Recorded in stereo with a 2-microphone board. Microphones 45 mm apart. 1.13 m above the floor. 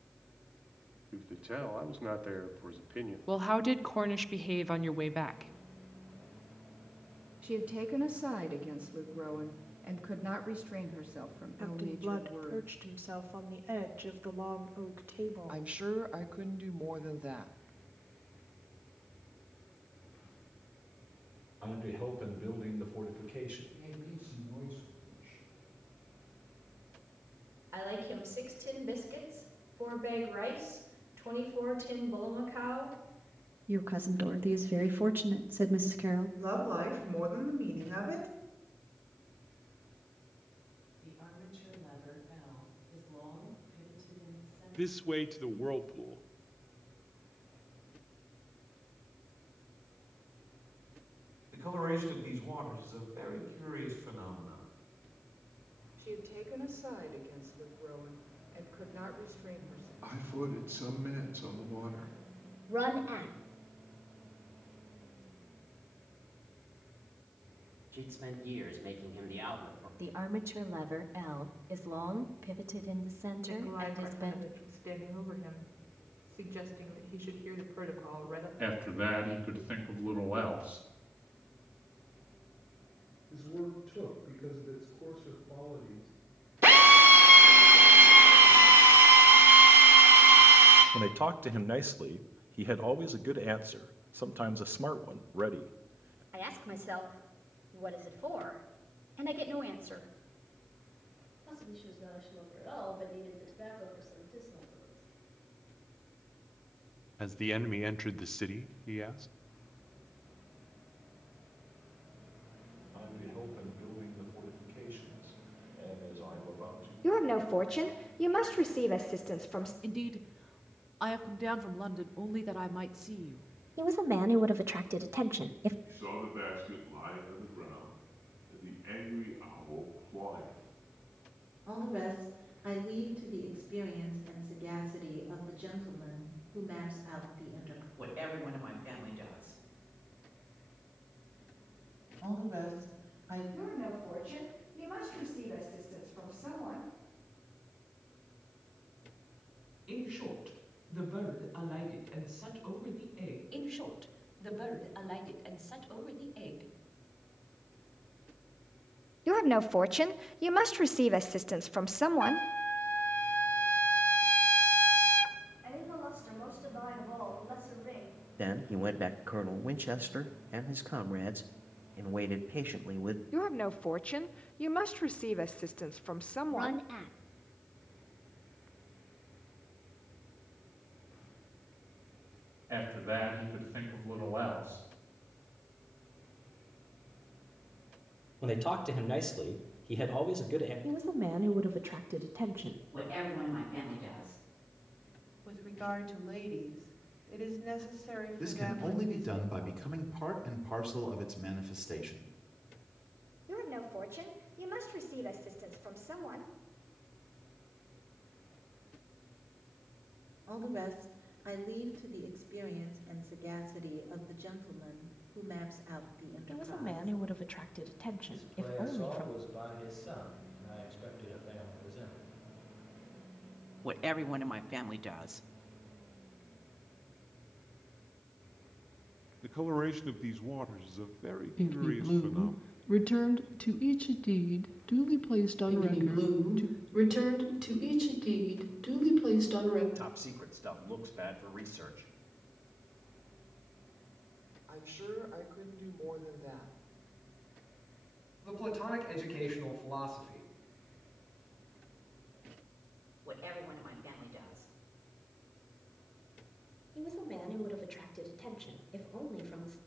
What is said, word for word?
Truth to tell, I was not there for his opinion. Well, how did Cornish behave on your way back? She had taken a side against Luke Rowan and could not restrain herself from Captain Blood perched himself on the edge of the long oak table. I'm sure I couldn't do more than that. I'm to help in building the fortification. I like him six tin biscuits, four bag rice, twenty-four tin bullamacow. Your cousin Dorothy is very fortunate, said Missus Carroll. Love life more than the meaning of it? The armature lever valve is long, pivoted in the center. This way to the whirlpool. The coloration of these waters is a very curious phenomenon. She had taken a side against Luke Rowan and could not restrain herself. I footed some minutes on the water. Run aft. She'd spent years making him the outlet for. The armature lever, L, is long, pivoted in the center, Nikolai and is bent. Standing over him, suggesting that he should hear the protocol read up. After that, he could think of little else. His work took because of its coarser qualities. When I talked to him nicely, he had always a good answer, sometimes a smart one, ready. I ask myself, what is it for? And I get no answer. Possibly she was not a smoker at all, but needed the tobacco for some medicinal purpose. Has the enemy entered the city? He asked. I'm to help in building the fortifications, and as I'm about to. You have no fortune. You must receive assistance from. Indeed, I have come down from London only that I might see you. He was a man who would have attracted attention if. You saw the basket lying on the ground, and the angry owl clawing. All the rest I leave to the experience and sagacity of the gentleman who maps out the enterprise. What everyone in my family does. All the rest I. You have no fortune. You must receive assistance from someone. In short, the bird alighted and sat over the egg. In short, the bird alighted and sat over the egg. You have no fortune. You must receive assistance from someone. And in the luster most divine of all, the lesser ring. Then he went back to Colonel Winchester and his comrades and waited patiently with. You have no fortune. You must receive assistance from someone. Run aft. After that, he could think of little else. When they talked to him nicely, he had always a good answer. He was a man who would have attracted attention. What everyone in my family does. With regard to ladies, it is necessary for this can only be done by becoming part and parcel of its manifestation. You have no fortune. You must receive assistance from someone. All the rest I leave to the experience and sagacity of the gentleman who maps out the enterprise. He was a man who would have attracted attention, if only from. Was by his son, and I expected a family resemblance. What everyone in my family does. The coloration of these waters is a very curious phenomenon. Returned to each deed duly placed on record. To returned to each deed duly placed on record. Top secret stuff looks bad for research. I'm sure I couldn't do more than that. The Platonic educational philosophy. What everyone in my family does. He was a man who would have attracted attention, if only from the.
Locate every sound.
1.1 s a man speaking: 25° right (ahead or behind), 1.1 m
3.3 s a woman speaking: centre (ahead or behind), 0.6 m
7.4 s a woman speaking: 30° right (ahead or behind), 1.0 m
11.6 s a woman speaking: 55° right (ahead or behind), 1.5 m
15.5 s a woman speaking: 25° right (ahead or behind), 0.9 m
21.6 s a man speaking: 25° right (ahead or behind), 5.5 m
23.7 s a man speaking: 45° right (ahead or behind), 5 m
27.7 s a woman speaking: 80° right, 4 m
33.7 s a woman speaking: 55° right (ahead or behind), 1.4 m
36.4 s a woman speaking: 70° right (ahead or behind), 4 m
41.0 s a woman speaking: 20° right (ahead or behind), 8.5 m
44.8 s a man speaking: 5° left (ahead or behind), 0.8 m
51.5 s a man speaking: 90° right, 5.5 m
56.0 s a woman speaking: 75° right (ahead or behind), 3 m
60.0 s a man speaking: 60° right (ahead or behind), 2.5 m
62.7 s a woman speaking: 90° right, 2.5 m
67.9 s a man speaking: 70° right (ahead or behind), 3 m
70.0 s a woman speaking: 75° right (ahead or behind), 1.4 m
73.4 s a woman speaking: 75° right (ahead or behind), 3 m
78.6 s a man speaking: 35° right (ahead or behind), 1.9 m
83.3 s a man speaking: centre (ahead or behind), 5 m
86.6 s a drill: 65° right (ahead or behind), 2 m
90.9 s a man speaking: 50° right (ahead or behind), 0.8 m
96.3 s a woman speaking: 60° right (ahead or behind), 2 m
101.5 s a woman speaking: 5° left (ahead or behind), 6 m
107.2 s a man speaking: 10° left (ahead or behind), 0.6 m
112.9 s a man speaking: 55° right (ahead or behind), 5 m
117.0 s a woman speaking: 10° left (ahead or behind), 0.9 m
119.8 s a woman speaking: 5° right (ahead or behind), 0.6 m
123.8 s a woman speaking: 75° right (ahead or behind), 1.0 m
125.8 s a man speaking: 70° right (ahead or behind), 7.5 m
131.7 s a woman speaking: 35° right (ahead or behind), 4 m
138.0 s a woman speaking: 45° right (ahead or behind), 4 m
142.2 s a woman speaking: 85° right, 6 m
143.5 s a woman speaking: 30° right (ahead or behind), 8.5 m
149.9 s a woman speaking: 20° right (ahead or behind), 7.5 m
153.5 s a woman speaking: centre (ahead or behind), 3 m
159.3 s a woman speaking: 10° right (ahead or behind), 0.5 m
162.2 s a trumpet: 35° left (ahead or behind), 0.6 m
165.6 s a woman speaking: 50° right (ahead or behind), 5.5 m
168.4 s a man speaking: 45° right (ahead or behind), 0.9 m
173.3 s a woman speaking: 30° left (ahead or behind), 0.5 m
176.5 s a woman speaking: 10° right (ahead or behind), 0.7 m
182.7 s a man speaking: 70° right (ahead or behind), 5.5 m
188.4 s a man speaking: 10° left (ahead or behind), 3 m
190.8 s a woman speaking: 65° right (ahead or behind), 0.9 m
192.9 s a woman speaking: 40° right (ahead or behind), 9.5 m
195.4 s a woman speaking: 5° right (ahead or behind), 2.5 m
198.4 s a man speaking: 15° right (ahead or behind), 2 m
203.5 s a woman speaking: 80° right, 2.5 m
210.5 s a woman speaking: 80° right, 2.5 m
216.5 s a woman speaking: 25° left (ahead or behind), 1.1 m
218.3 s a man speaking: 5° left (ahead or behind), 7 m
223.8 s a woman speaking: 10° right (ahead or behind), 0.7 m
229.4 s a man speaking: 10° right (ahead or behind), 0.5 m
231.6 s a woman speaking: 30° left (ahead or behind), 0.9 m
235.7 s a woman speaking: 10° right (ahead or behind), 4 m
239.9 s a man speaking: 85° right, 2 m
244.7 s a woman speaking: 75° right (ahead or behind), 3 m
248.4 s a man speaking: 5° right (ahead or behind), 4.5 m
253.2 s a woman speaking: 75° right (ahead or behind), 4.5 m
256.9 s a woman speaking: 5° left (ahead or behind), 4 m